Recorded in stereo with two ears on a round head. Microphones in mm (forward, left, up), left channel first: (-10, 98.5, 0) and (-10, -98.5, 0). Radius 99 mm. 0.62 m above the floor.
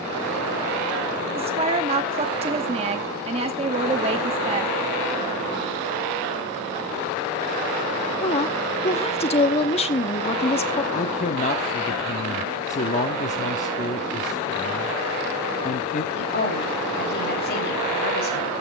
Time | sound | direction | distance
1.4 | a woman speaking | 30° right (ahead or behind) | 0.8 m
8.2 | a woman speaking | 30° left (ahead or behind) | 1.0 m
10.9 | a man speaking | 35° left (ahead or behind) | 0.9 m
16.1 | a woman speaking | 50° left (ahead or behind) | 3.5 m